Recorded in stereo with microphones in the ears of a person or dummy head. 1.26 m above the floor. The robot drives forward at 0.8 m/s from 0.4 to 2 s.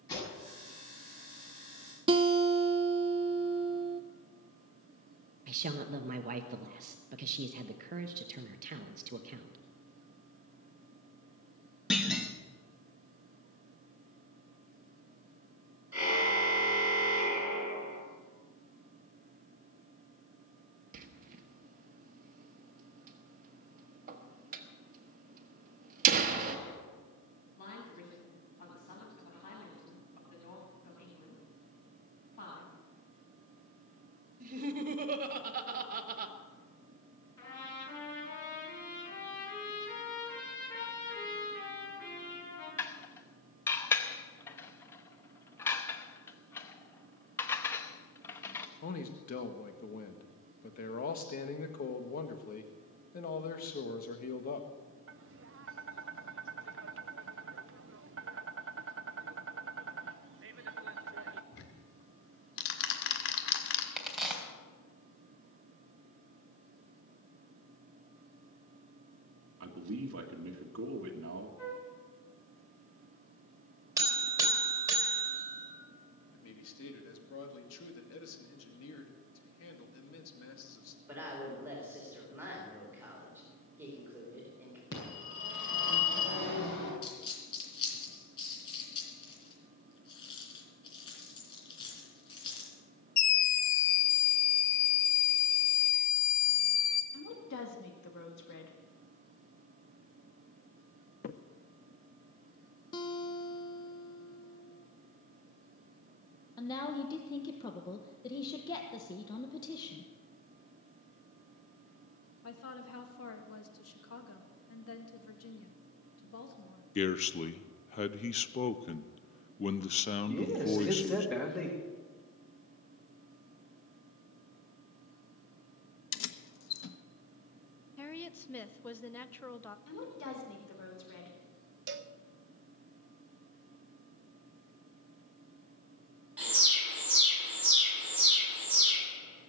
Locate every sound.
0.1 s an alarm: 30° left (ahead or behind), 9 m
2.1 s a guitar: 25° right (ahead or behind), 1.3 m
5.5 s a woman speaking: 40° right (ahead or behind), 0.9 m
11.9 s a clunk: 5° right (ahead or behind), 1.2 m
15.9 s a car horn: 5° right (ahead or behind), 9 m
20.9 s a door slam: 45° right (ahead or behind), 1.4 m
27.6 s a woman speaking: 40° left (ahead or behind), 7.5 m
34.4 s laughter: 45° right (ahead or behind), 1.9 m
37.4 s a trumpet: 25° left (ahead or behind), 8.5 m
42.8 s dishes clattering: 10° left (ahead or behind), 0.9 m
48.8 s a man speaking: 40° left (ahead or behind), 1.5 m
55.1 s tapping: 60° right (ahead or behind), 0.8 m
61.5 s ticking: 65° left (ahead or behind), 1.6 m
64.0 s a crack: 5° left (ahead or behind), 3 m
69.6 s a man speaking: 75° right (ahead or behind), 1.3 m
71.6 s a flute: 20° right (ahead or behind), 3 m
74.0 s a buzzer: 15° right (ahead or behind), 4 m
76.3 s a man speaking: 80° left, 2.5 m
81.1 s a woman speaking: 5° right (ahead or behind), 4.5 m
84.9 s a phone ringing: 30° left (ahead or behind), 8 m
87.0 s a dropped coin: 35° left (ahead or behind), 3.5 m
93.2 s a scream: 55° left (ahead or behind), 2.5 m
97.1 s a woman speaking: 60° left (ahead or behind), 2.0 m
101.2 s a crack: 40° left (ahead or behind), 0.7 m
102.9 s a guitar: 20° left (ahead or behind), 0.5 m
106.6 s a woman speaking: 30° left (ahead or behind), 1.2 m
112.4 s a woman speaking: 75° left (ahead or behind), 2 m
117.0 s a man speaking: 35° left (ahead or behind), 0.6 m
120.3 s a man speaking: 5° right (ahead or behind), 2.5 m
126.1 s keys jangling: 80° left, 0.8 m
128.0 s a woman speaking: 15° left (ahead or behind), 0.8 m
129.9 s a woman speaking: 70° left (ahead or behind), 4 m
131.9 s a cowbell: 55° right (ahead or behind), 0.8 m
136.4 s an alarm: centre (ahead or behind), 8.5 m